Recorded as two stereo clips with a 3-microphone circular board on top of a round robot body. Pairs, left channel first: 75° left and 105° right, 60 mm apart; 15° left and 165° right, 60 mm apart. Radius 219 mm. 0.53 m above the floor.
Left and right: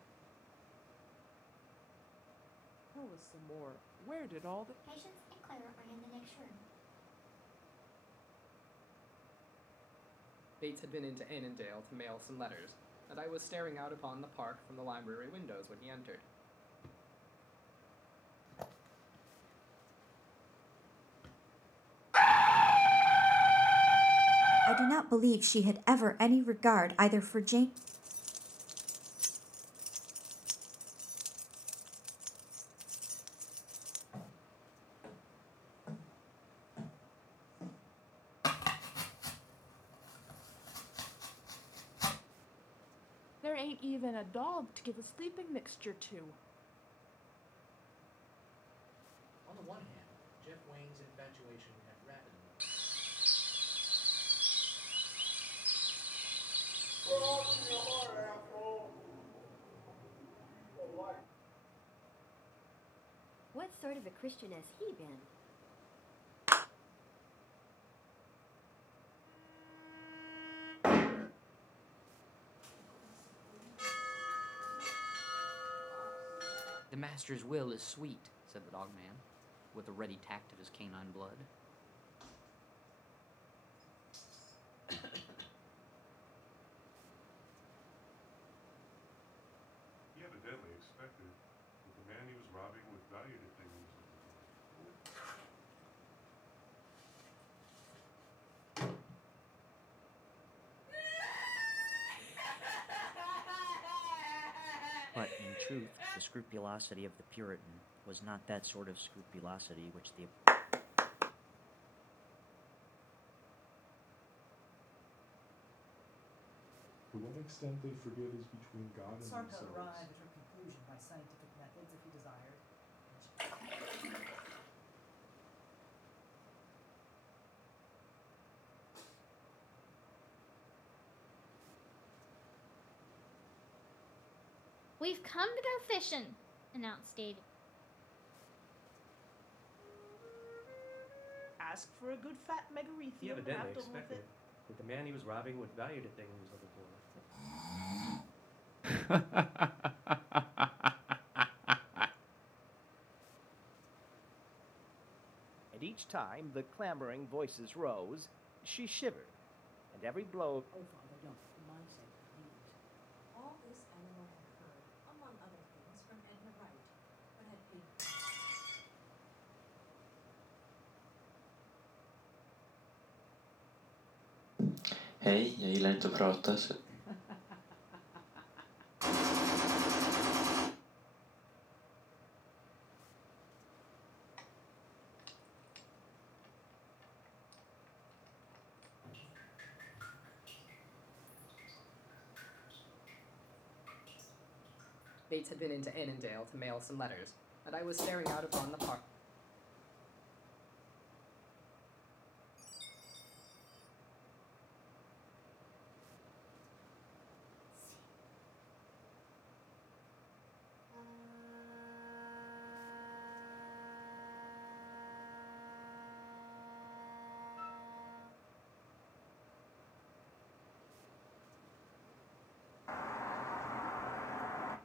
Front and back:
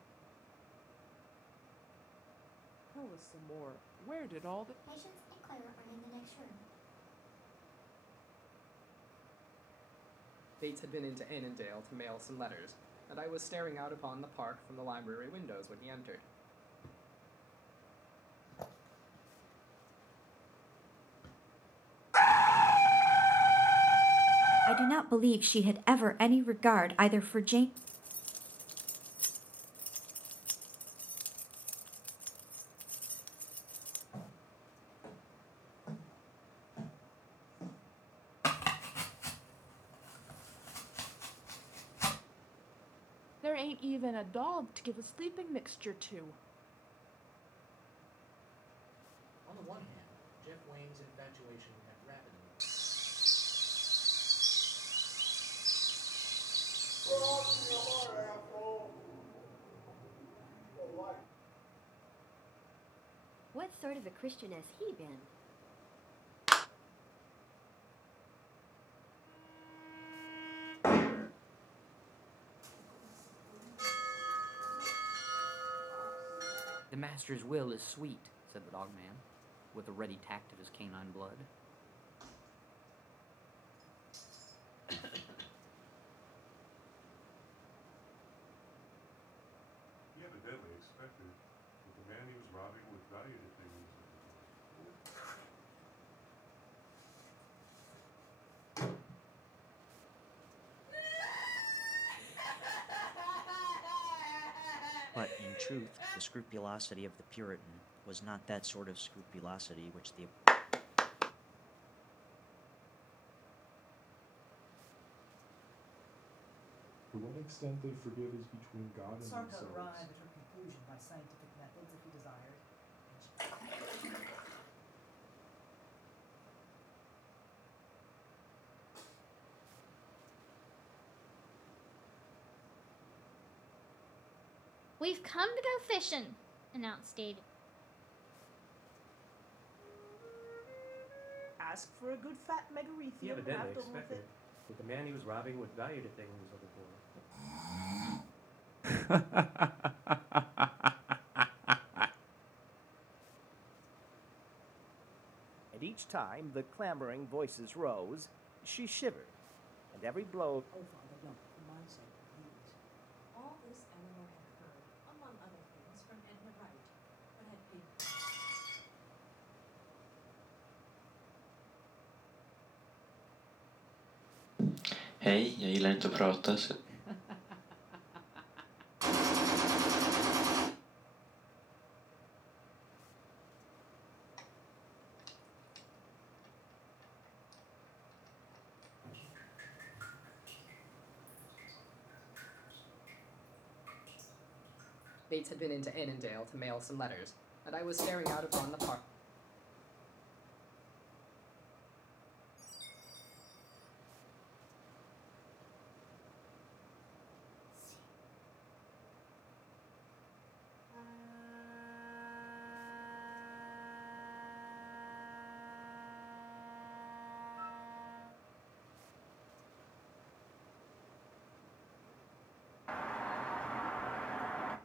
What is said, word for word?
Tell us some more. Where did all the... Patience and Clara are in the next room. Bates had been into Annandale to mail some letters, and I was staring out upon the park from the library windows when he entered. I do not believe she had ever any regard either for Jane... There ain't even a dog to give a sleeping mixture to. On the one hand, Jeff Wayne's infatuation had rapidly... What sort of a Christian has he been? The master's will is sweet, said the dog man, with the ready tact of his canine blood. He evidently expected that the man he was robbing would value the things. But in truth, the scrupulosity of the Puritan was not that sort of scrupulosity which the... To what extent they forgive is between God and Sarka themselves. Arrived at her conclusion by scientific methods if he desired. We've come to go fishing, announced David. Ask for a good fat megarethium. He evidently expected that the man he was robbing would value the thing he was looking for. And each time the clamoring voices rose, she shivered, and every blow... Oh, Father, no, for my sake, please. All this Eleanor had heard, among other things, from Edna Wright, but had been... Hej, jag gillar inte att prata så... Bates had been into Annandale to mail some letters, and I was staring out upon the park.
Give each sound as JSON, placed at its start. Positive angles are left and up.
{"t": 2.9, "sound": "a woman speaking", "azimuth_deg": 50, "distance_m": 1.2}
{"t": 4.8, "sound": "a woman speaking", "azimuth_deg": 10, "distance_m": 4.5}
{"t": 10.6, "sound": "a man speaking", "azimuth_deg": -150, "distance_m": 1.5}
{"t": 16.8, "sound": "a thud", "azimuth_deg": -10, "distance_m": 0.8}
{"t": 22.1, "sound": "a scream", "azimuth_deg": 10, "distance_m": 1.3}
{"t": 24.7, "sound": "a woman speaking", "azimuth_deg": -110, "distance_m": 1.0}
{"t": 27.8, "sound": "keys jangling", "azimuth_deg": -35, "distance_m": 0.8}
{"t": 34.1, "sound": "footsteps", "azimuth_deg": 5, "distance_m": 3.5}
{"t": 38.4, "sound": "chopping", "azimuth_deg": 60, "distance_m": 0.6}
{"t": 43.4, "sound": "a woman speaking", "azimuth_deg": 135, "distance_m": 1.0}
{"t": 49.5, "sound": "a man speaking", "azimuth_deg": 180, "distance_m": 3.0}
{"t": 52.6, "sound": "a bird", "azimuth_deg": -165, "distance_m": 0.9}
{"t": 57.1, "sound": "a shout", "azimuth_deg": 15, "distance_m": 3.5}
{"t": 63.5, "sound": "a woman speaking", "azimuth_deg": 135, "distance_m": 1.1}
{"t": 66.5, "sound": "a clap", "azimuth_deg": -75, "distance_m": 0.6}
{"t": 69.2, "sound": "a violin", "azimuth_deg": 45, "distance_m": 3.0}
{"t": 70.8, "sound": "hammering", "azimuth_deg": -30, "distance_m": 1.1}
{"t": 72.6, "sound": "a chime", "azimuth_deg": 180, "distance_m": 2.5}
{"t": 76.9, "sound": "a man speaking", "azimuth_deg": -170, "distance_m": 1.0}
{"t": 82.2, "sound": "keys jangling", "azimuth_deg": 175, "distance_m": 3.0}
{"t": 84.9, "sound": "a cough", "azimuth_deg": 45, "distance_m": 3.0}
{"t": 90.2, "sound": "a man speaking", "azimuth_deg": 10, "distance_m": 4.5}
{"t": 95.0, "sound": "a zipper", "azimuth_deg": -5, "distance_m": 4.0}
{"t": 100.9, "sound": "crying", "azimuth_deg": 20, "distance_m": 3.5}
{"t": 105.2, "sound": "a man speaking", "azimuth_deg": -55, "distance_m": 0.7}
{"t": 110.5, "sound": "a clap", "azimuth_deg": -60, "distance_m": 0.6}
{"t": 117.1, "sound": "a man speaking", "azimuth_deg": 150, "distance_m": 2.0}
{"t": 119.1, "sound": "a man speaking", "azimuth_deg": 40, "distance_m": 4.0}
{"t": 123.4, "sound": "a splash", "azimuth_deg": 0, "distance_m": 2.5}
{"t": 128.9, "sound": "a snare drum", "azimuth_deg": 50, "distance_m": 3.5}
{"t": 135.0, "sound": "a woman speaking", "azimuth_deg": 130, "distance_m": 1.1}
{"t": 139.8, "sound": "a flute", "azimuth_deg": 50, "distance_m": 3.0}
{"t": 141.6, "sound": "a woman speaking", "azimuth_deg": 180, "distance_m": 1.9}
{"t": 143.2, "sound": "a man speaking", "azimuth_deg": 175, "distance_m": 1.6}
{"t": 147.3, "sound": "snoring", "azimuth_deg": 145, "distance_m": 3.5}
{"t": 148.8, "sound": "laughter", "azimuth_deg": -165, "distance_m": 0.8}
{"t": 155.7, "sound": "a man speaking", "azimuth_deg": -160, "distance_m": 0.7}
{"t": 160.7, "sound": "a man speaking", "azimuth_deg": -165, "distance_m": 2.0}
{"t": 163.3, "sound": "a woman speaking", "azimuth_deg": 35, "distance_m": 3.5}
{"t": 168.0, "sound": "dishes clattering", "azimuth_deg": 30, "distance_m": 2.5}
{"t": 174.6, "sound": "singing", "azimuth_deg": -75, "distance_m": 0.6}
{"t": 176.8, "sound": "laughter", "azimuth_deg": 105, "distance_m": 1.3}
{"t": 179.0, "sound": "a gunshot", "azimuth_deg": -145, "distance_m": 2.0}
{"t": 184.4, "sound": "keys jangling", "azimuth_deg": 10, "distance_m": 1.9}
{"t": 189.0, "sound": "dripping", "azimuth_deg": 150, "distance_m": 3.0}
{"t": 195.3, "sound": "a man speaking", "azimuth_deg": 40, "distance_m": 1.9}
{"t": 198.0, "sound": "running footsteps", "azimuth_deg": 170, "distance_m": 1.7}
{"t": 202.6, "sound": "a chime", "azimuth_deg": -10, "distance_m": 4.0}
{"t": 207.7, "sound": "whispering", "azimuth_deg": 25, "distance_m": 1.3}
{"t": 210.9, "sound": "a flute", "azimuth_deg": -105, "distance_m": 1.1}
{"t": 217.6, "sound": "a flute", "azimuth_deg": 150, "distance_m": 1.8}
{"t": 222.9, "sound": "a doorbell", "azimuth_deg": 80, "distance_m": 1.9}